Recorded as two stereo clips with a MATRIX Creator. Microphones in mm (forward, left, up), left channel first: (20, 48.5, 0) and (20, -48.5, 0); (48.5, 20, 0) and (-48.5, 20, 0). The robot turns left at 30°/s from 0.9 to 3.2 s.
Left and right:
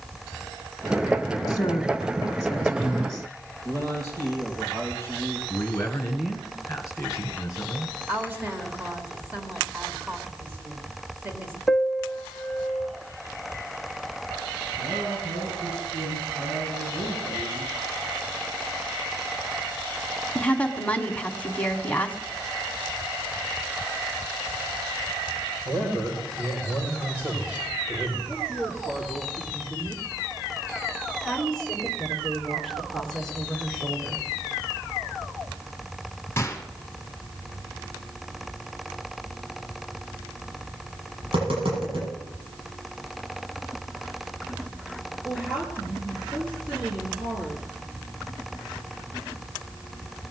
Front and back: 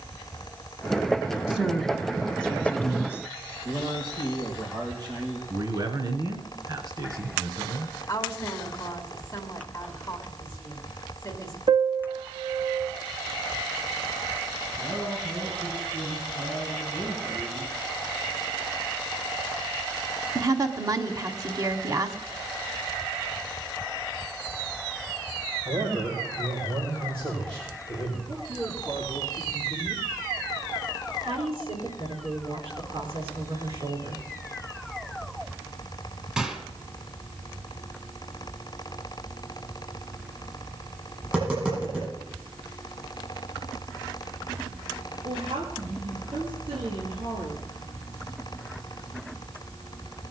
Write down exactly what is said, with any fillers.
Well, I see. Of the hard Chinese. Were you ever in India? Asked Stacy innocently. Our Santa Claus is somewhat out of pocket this year, said Miss Well, most of the entire How about the money passed you here, he asked. However, we have one consolation. It would help your puzzle to continue. Patty sympathetically watched the process over her shoulder. Well, how can you be so silly and horrid?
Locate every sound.
1.5 s a woman speaking: 90° left, 1.4 m; by 3.3 s 40° left, 1.4 m
3.6 s a man speaking: 140° right, 4.5 m
5.5 s a man speaking: 145° left, 2.5 m
8.1 s a woman speaking: 35° right, 1.5 m
11.7 s a piano: 175° left, 1.1 m
14.8 s a man speaking: 105° right, 10 m
20.4 s a woman speaking: 160° left, 1.2 m
25.6 s a man speaking: 160° right, 8 m
28.3 s a man speaking: 170° right, 6 m
31.2 s a woman speaking: 175° left, 3.5 m
36.4 s a gunshot: 105° left, 1.7 m
41.2 s tapping: 105° right, 8.5 m
45.2 s a woman speaking: 160° right, 4 m